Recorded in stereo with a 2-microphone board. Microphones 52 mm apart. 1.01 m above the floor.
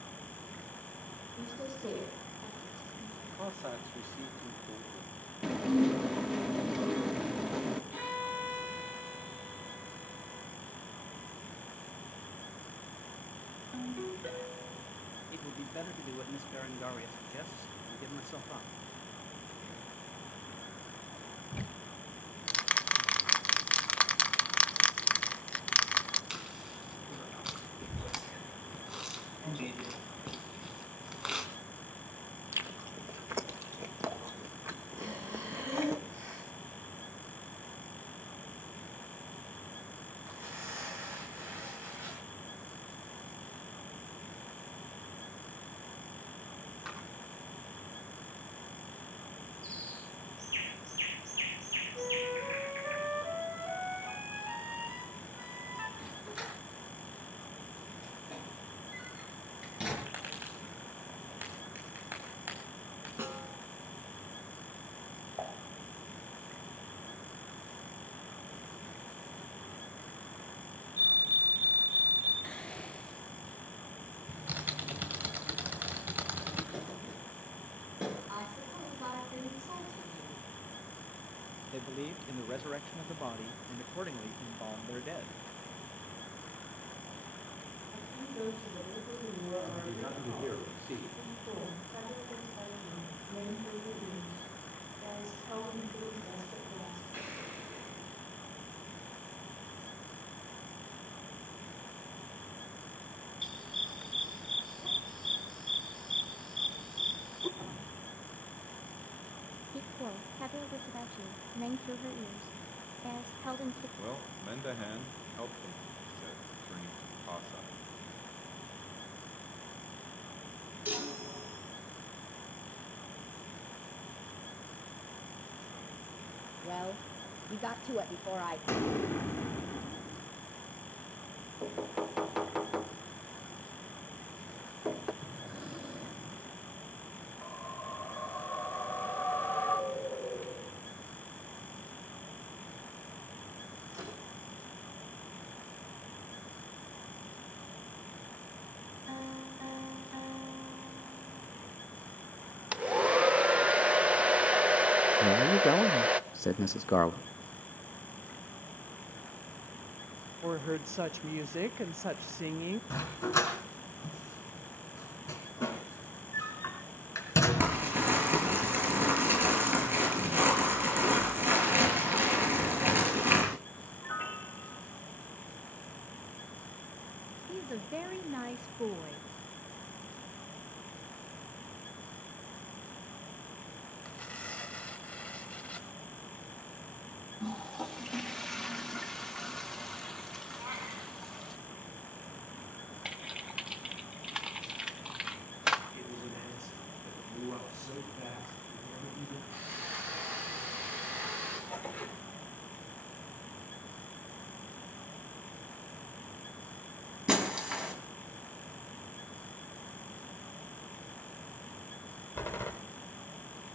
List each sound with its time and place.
1.4 s a woman speaking: 25° right (ahead or behind), 6.5 m; by 3.2 s 40° right (ahead or behind), 5.5 m
3.3 s a man speaking: 55° right (ahead or behind), 2.0 m
5.4 s dishes clattering: 10° right (ahead or behind), 1.2 m
7.9 s a violin: 35° right (ahead or behind), 8 m
13.7 s a ringtone: 45° right (ahead or behind), 5.5 m
15.3 s a man speaking: 55° left (ahead or behind), 1.2 m
21.5 s ticking: 25° left (ahead or behind), 0.5 m
26.3 s chewing: 10° right (ahead or behind), 2 m
32.5 s chewing: 65° right (ahead or behind), 1.2 m
35.0 s breathing: 70° right (ahead or behind), 8.5 m
40.3 s tearing paper: 55° right (ahead or behind), 9.5 m
46.9 s a clap: 15° right (ahead or behind), 8.5 m
49.6 s a bird: 80° right, 4 m
52.0 s a flute: 45° right (ahead or behind), 5.5 m
56.0 s a dog barking: 20° right (ahead or behind), 7.5 m
60.1 s tapping: 45° right (ahead or behind), 6.5 m
63.2 s a snare drum: 55° right (ahead or behind), 1.9 m
65.4 s dishes clattering: 45° right (ahead or behind), 3.5 m
71.0 s a fire alarm: 55° right (ahead or behind), 5.5 m
72.4 s whispering: 20° left (ahead or behind), 0.7 m
74.3 s typing on a keyboard: 40° right (ahead or behind), 2 m
76.7 s a thud: 15° right (ahead or behind), 4 m
78.3 s a woman speaking: 75° right (ahead or behind), 8.5 m
81.7 s a man speaking: 10° left (ahead or behind), 0.8 m
87.9 s a woman speaking: 45° right (ahead or behind), 6.5 m
89.7 s a man speaking: 40° right (ahead or behind), 3.5 m
91.2 s a woman speaking: 80° right, 5.5 m
97.1 s an explosion: 45° right (ahead or behind), 9 m
103.4 s a dog barking: 5° left (ahead or behind), 1.5 m
107.6 s dripping: 35° right (ahead or behind), 1.7 m
109.7 s a woman speaking: 30° right (ahead or behind), 0.7 m
114.0 s a man speaking: 20° right (ahead or behind), 1.1 m
120.8 s a chime: 35° right (ahead or behind), 2 m
126.6 s a woman speaking: 15° left (ahead or behind), 0.6 m
128.7 s an explosion: 55° left (ahead or behind), 0.8 m
131.6 s knocking: 5° right (ahead or behind), 0.5 m
135.2 s breathing: 20° right (ahead or behind), 6 m
137.4 s a whoosh: 40° left (ahead or behind), 3.5 m
143.9 s a microwave: 80° right, 6.5 m
149.1 s a piano: 70° right (ahead or behind), 3.5 m
152.7 s a hair dryer: 25° right (ahead or behind), 0.5 m
155.2 s a man speaking: 70° left (ahead or behind), 0.6 m
160.4 s a woman speaking: 60° right (ahead or behind), 0.5 m
162.9 s a dog barking: 75° left (ahead or behind), 3 m
167.6 s crumpling: 45° right (ahead or behind), 5.5 m
174.0 s a piano: 45° left (ahead or behind), 0.7 m
177.5 s a woman speaking: 20° right (ahead or behind), 1.0 m
184.1 s tearing paper: 30° left (ahead or behind), 1.1 m
187.4 s a toilet flushing: 10° left (ahead or behind), 1.1 m
190.6 s a cat meowing: 80° right, 5 m
193.1 s typing on a keyboard: 15° right (ahead or behind), 1.1 m
195.9 s a man speaking: 70° right (ahead or behind), 9.5 m
199.5 s sawing: 50° right (ahead or behind), 8.5 m
201.7 s tearing paper: 30° left (ahead or behind), 2.5 m
207.3 s breaking glass: 15° right (ahead or behind), 4 m
212.4 s a door slam: 50° left (ahead or behind), 3 m